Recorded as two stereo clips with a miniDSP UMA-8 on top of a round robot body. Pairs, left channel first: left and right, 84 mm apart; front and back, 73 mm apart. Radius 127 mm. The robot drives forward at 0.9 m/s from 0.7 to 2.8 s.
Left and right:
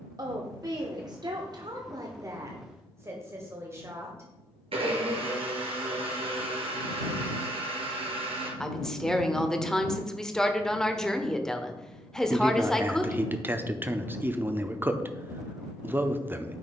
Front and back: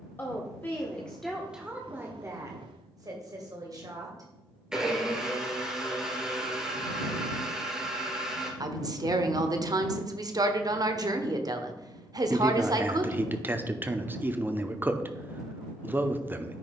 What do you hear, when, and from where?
0.2 s a woman speaking: 60° right, 1.3 m; by 4.3 s 145° right, 1.8 m
4.7 s a blender: 100° right, 2.5 m
8.6 s a woman speaking: 175° left, 1.3 m
12.3 s a man speaking: 135° right, 1.0 m